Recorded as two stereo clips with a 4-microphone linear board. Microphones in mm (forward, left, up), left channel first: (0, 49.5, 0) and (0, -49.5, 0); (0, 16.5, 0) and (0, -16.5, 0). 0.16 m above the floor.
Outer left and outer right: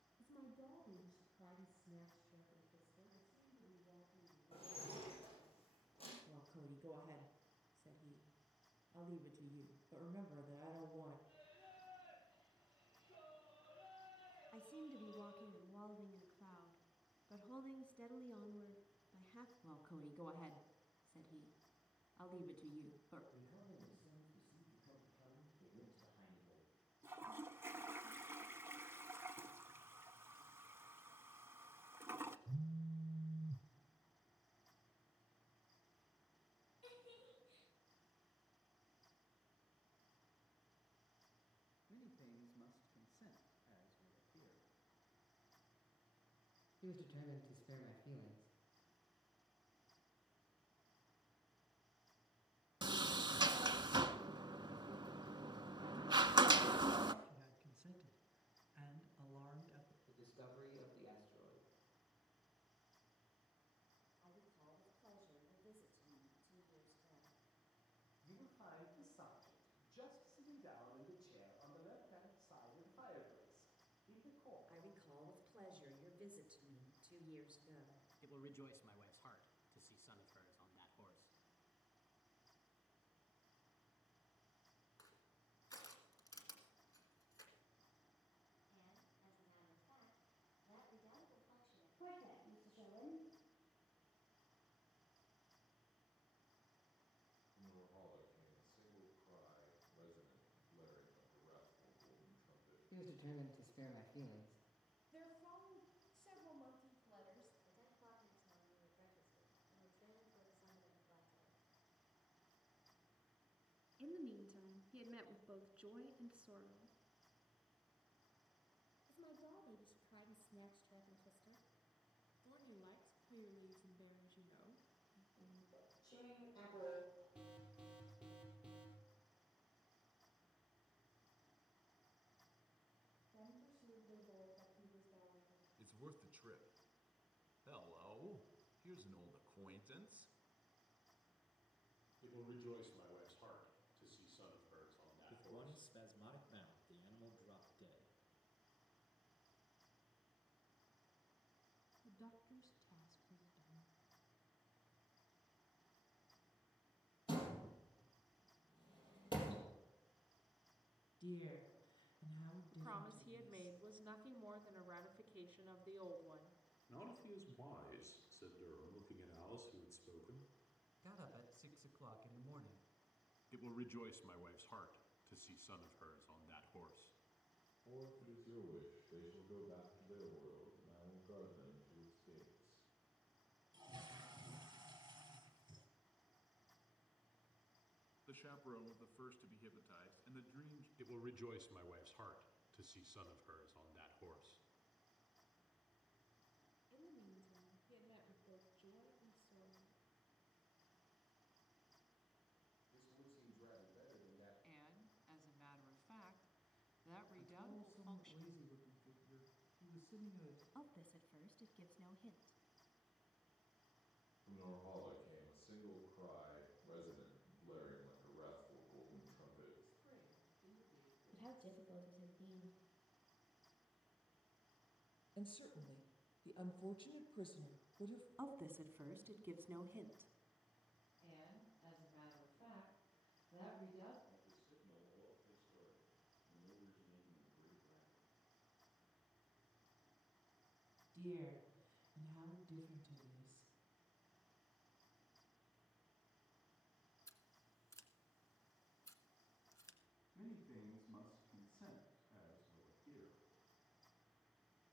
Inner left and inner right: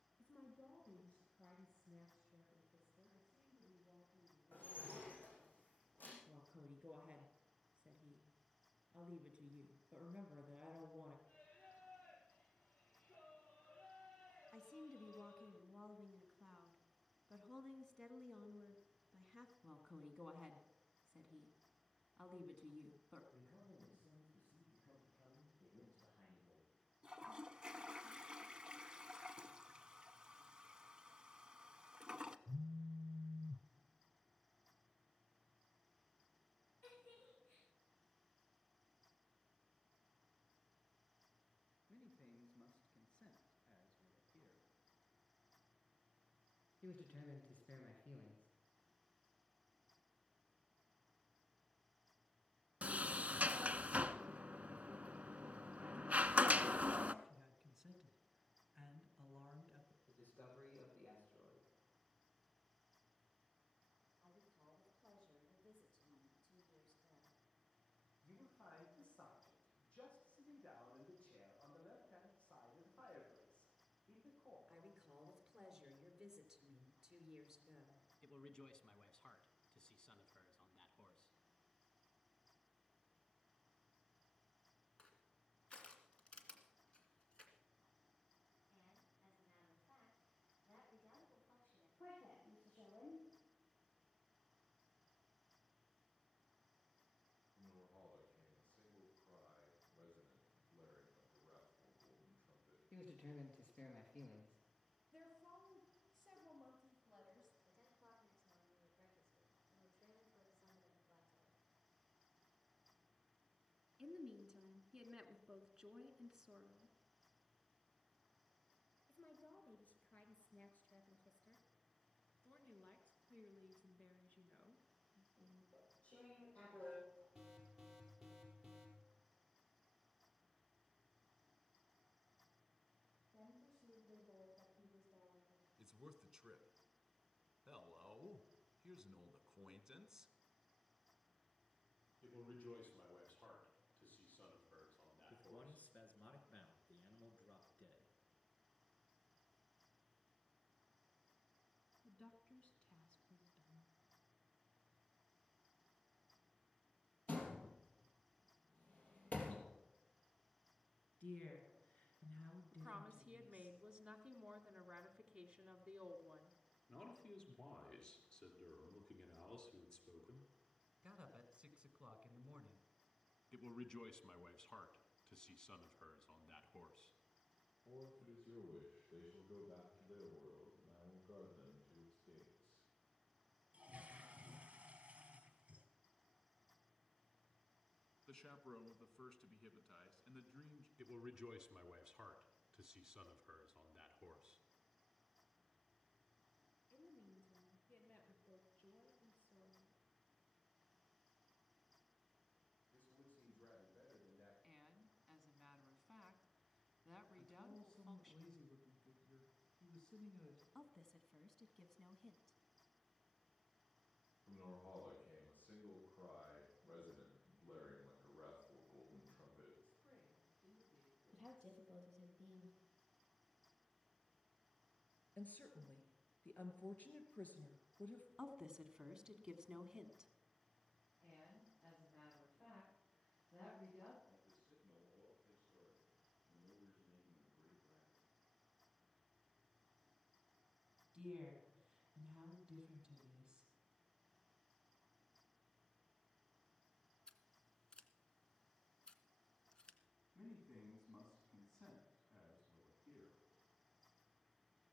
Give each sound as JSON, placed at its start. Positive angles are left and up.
{"t": 0.2, "sound": "a woman speaking", "side_deg": 45, "distance_m": 2.0}
{"t": 3.1, "sound": "a woman speaking", "side_deg": 80, "distance_m": 7.5}
{"t": 4.5, "sound": "dishes clattering", "side_deg": 75, "distance_m": 5.5}
{"t": 6.3, "sound": "a woman speaking", "side_deg": -30, "distance_m": 4.0}
{"t": 11.3, "sound": "singing", "side_deg": 65, "distance_m": 3.5}
{"t": 14.5, "sound": "a woman speaking", "side_deg": 10, "distance_m": 1.7}
{"t": 19.6, "sound": "a woman speaking", "side_deg": 10, "distance_m": 1.2}
{"t": 23.3, "sound": "a man speaking", "side_deg": 80, "distance_m": 7.5}
{"t": 27.0, "sound": "a toilet flushing", "side_deg": -25, "distance_m": 0.6}
{"t": 32.5, "sound": "a phone buzzing", "side_deg": -50, "distance_m": 0.9}
{"t": 36.8, "sound": "a giggle", "side_deg": 85, "distance_m": 8.5}
{"t": 41.9, "sound": "a man speaking", "side_deg": 35, "distance_m": 2.0}
{"t": 46.8, "sound": "a man speaking", "side_deg": 50, "distance_m": 2.0}
{"t": 52.8, "sound": "a sliding door", "side_deg": -50, "distance_m": 0.6}
{"t": 57.2, "sound": "a man speaking", "side_deg": -10, "distance_m": 1.7}
{"t": 60.1, "sound": "a man speaking", "side_deg": 75, "distance_m": 5.0}
{"t": 64.2, "sound": "a woman speaking", "side_deg": 20, "distance_m": 7.0}
{"t": 68.2, "sound": "a man speaking", "side_deg": 40, "distance_m": 8.5}
{"t": 74.7, "sound": "a woman speaking", "side_deg": -15, "distance_m": 3.5}
{"t": 78.2, "sound": "a man speaking", "side_deg": 25, "distance_m": 1.1}
{"t": 85.0, "sound": "crushing", "side_deg": 35, "distance_m": 2.0}
{"t": 88.7, "sound": "a woman speaking", "side_deg": 70, "distance_m": 9.5}
{"t": 92.0, "sound": "a woman speaking", "side_deg": 70, "distance_m": 5.5}
{"t": 97.5, "sound": "a man speaking", "side_deg": 50, "distance_m": 7.5}
{"t": 102.9, "sound": "a man speaking", "side_deg": 45, "distance_m": 2.5}
{"t": 105.1, "sound": "a woman speaking", "side_deg": 5, "distance_m": 4.0}
{"t": 107.7, "sound": "a woman speaking", "side_deg": 20, "distance_m": 9.0}
{"t": 114.0, "sound": "a woman speaking", "side_deg": -15, "distance_m": 1.7}
{"t": 119.1, "sound": "a woman speaking", "side_deg": 55, "distance_m": 3.0}
{"t": 122.4, "sound": "a woman speaking", "side_deg": 50, "distance_m": 2.0}
{"t": 125.4, "sound": "chewing", "side_deg": 40, "distance_m": 6.5}
{"t": 127.3, "sound": "an alarm", "side_deg": -10, "distance_m": 3.0}
{"t": 133.3, "sound": "a woman speaking", "side_deg": 30, "distance_m": 7.0}
{"t": 135.8, "sound": "a man speaking", "side_deg": -15, "distance_m": 1.3}
{"t": 142.2, "sound": "a man speaking", "side_deg": 50, "distance_m": 5.5}
{"t": 145.3, "sound": "a man speaking", "side_deg": 55, "distance_m": 2.5}
{"t": 152.0, "sound": "a woman speaking", "side_deg": 35, "distance_m": 2.0}
{"t": 157.3, "sound": "a door slam", "side_deg": 55, "distance_m": 3.0}
{"t": 161.2, "sound": "a woman speaking", "side_deg": 55, "distance_m": 2.5}
{"t": 162.7, "sound": "a woman speaking", "side_deg": -20, "distance_m": 1.1}
{"t": 166.9, "sound": "a man speaking", "side_deg": 30, "distance_m": 3.0}
{"t": 171.0, "sound": "a man speaking", "side_deg": -30, "distance_m": 1.2}
{"t": 173.5, "sound": "a man speaking", "side_deg": 25, "distance_m": 1.1}
{"t": 177.8, "sound": "a man speaking", "side_deg": 30, "distance_m": 4.5}
{"t": 183.7, "sound": "a toilet flushing", "side_deg": -40, "distance_m": 1.9}
{"t": 188.3, "sound": "a man speaking", "side_deg": 20, "distance_m": 1.4}
{"t": 191.0, "sound": "a man speaking", "side_deg": -10, "distance_m": 1.3}
{"t": 196.9, "sound": "a woman speaking", "side_deg": 65, "distance_m": 3.5}
{"t": 202.9, "sound": "a man speaking", "side_deg": 65, "distance_m": 7.5}
{"t": 204.6, "sound": "a woman speaking", "side_deg": 5, "distance_m": 1.1}
{"t": 207.4, "sound": "a woman speaking", "side_deg": 25, "distance_m": 1.7}
{"t": 210.8, "sound": "a woman speaking", "side_deg": 15, "distance_m": 1.0}
{"t": 214.5, "sound": "a man speaking", "side_deg": 75, "distance_m": 8.5}
{"t": 219.8, "sound": "a woman speaking", "side_deg": 50, "distance_m": 9.5}
{"t": 221.3, "sound": "a woman speaking", "side_deg": 15, "distance_m": 4.5}
{"t": 225.4, "sound": "a woman speaking", "side_deg": 60, "distance_m": 2.5}
{"t": 228.4, "sound": "a woman speaking", "side_deg": -25, "distance_m": 1.1}
{"t": 231.2, "sound": "a woman speaking", "side_deg": 55, "distance_m": 9.0}
{"t": 234.2, "sound": "a man speaking", "side_deg": 75, "distance_m": 9.0}
{"t": 241.1, "sound": "a woman speaking", "side_deg": -20, "distance_m": 5.0}
{"t": 247.3, "sound": "scissors", "side_deg": 30, "distance_m": 0.9}
{"t": 250.3, "sound": "a man speaking", "side_deg": 10, "distance_m": 8.5}